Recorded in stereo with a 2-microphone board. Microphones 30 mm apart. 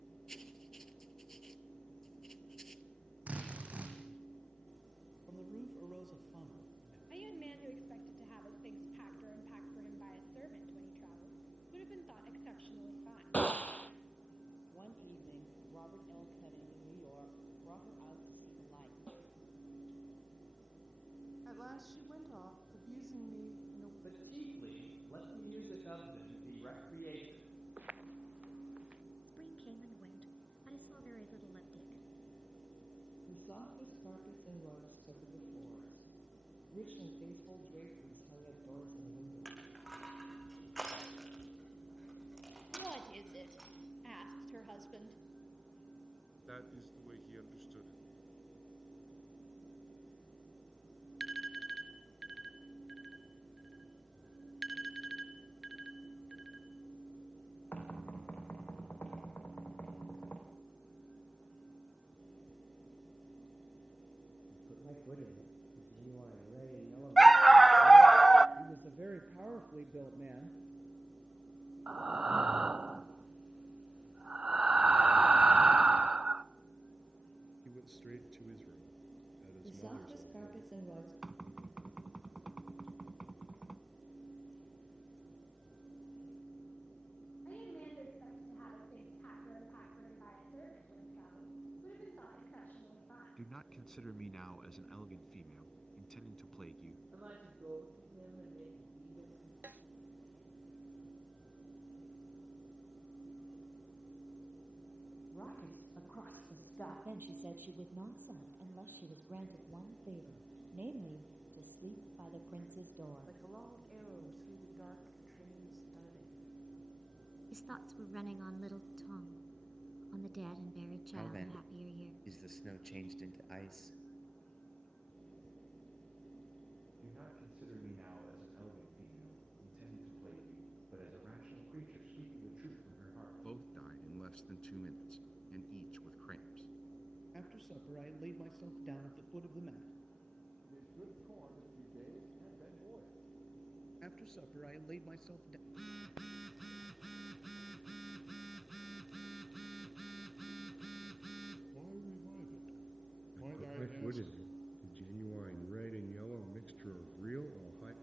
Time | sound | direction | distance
0.3 | writing | 20° left (ahead or behind) | 1.3 m
3.3 | a drill | 60° right (ahead or behind) | 7.5 m
5.3 | a man speaking | 10° left (ahead or behind) | 4 m
7.1 | a woman speaking | 35° left (ahead or behind) | 3 m
13.3 | a gunshot | 55° left (ahead or behind) | 1.0 m
14.7 | a woman speaking | 65° left (ahead or behind) | 3.5 m
19.1 | a snare drum | 45° left (ahead or behind) | 3.5 m
21.4 | a woman speaking | 5° right (ahead or behind) | 6 m
24.0 | a man speaking | 80° left | 9 m
27.8 | footsteps | 55° right (ahead or behind) | 1.0 m
29.3 | a woman speaking | 40° left (ahead or behind) | 2.5 m
33.3 | a woman speaking | 55° left (ahead or behind) | 5 m
39.5 | crushing | 15° left (ahead or behind) | 8.5 m
42.7 | a woman speaking | 30° left (ahead or behind) | 4 m
46.5 | a man speaking | 10° right (ahead or behind) | 1.6 m
51.2 | an alarm | 10° right (ahead or behind) | 2.0 m
57.7 | knocking | 75° left (ahead or behind) | 6 m
64.5 | a man speaking | 65° left (ahead or behind) | 6 m
67.2 | a dog barking | 20° left (ahead or behind) | 0.5 m
68.6 | a woman speaking | 65° right (ahead or behind) | 2.5 m
71.9 | breathing | 45° right (ahead or behind) | 0.5 m
77.7 | a man speaking | 20° right (ahead or behind) | 2.5 m
79.6 | a woman speaking | 15° left (ahead or behind) | 3.5 m
81.2 | knocking | 15° right (ahead or behind) | 0.8 m
87.5 | a woman speaking | 60° left (ahead or behind) | 7.5 m
93.4 | a man speaking | 20° left (ahead or behind) | 1.1 m
97.1 | a woman speaking | 75° right (ahead or behind) | 7 m
99.6 | a snare drum | 70° right (ahead or behind) | 0.6 m
105.3 | a woman speaking | 75° left (ahead or behind) | 7.5 m
107.0 | a woman speaking | 65° right (ahead or behind) | 3.5 m
113.3 | a woman speaking | 15° left (ahead or behind) | 7.5 m
117.5 | a woman speaking | centre (ahead or behind) | 1.5 m
121.1 | a man speaking | 15° left (ahead or behind) | 3 m
127.0 | a man speaking | 40° right (ahead or behind) | 8 m
133.4 | a man speaking | 30° left (ahead or behind) | 1.7 m
137.3 | a man speaking | 10° left (ahead or behind) | 3 m
140.6 | a man speaking | 45° right (ahead or behind) | 5 m
144.0 | a man speaking | 25° left (ahead or behind) | 2 m
145.7 | a phone buzzing | 5° left (ahead or behind) | 1.0 m
151.7 | a man speaking | centre (ahead or behind) | 3 m
153.4 | a man speaking | 50° left (ahead or behind) | 2.5 m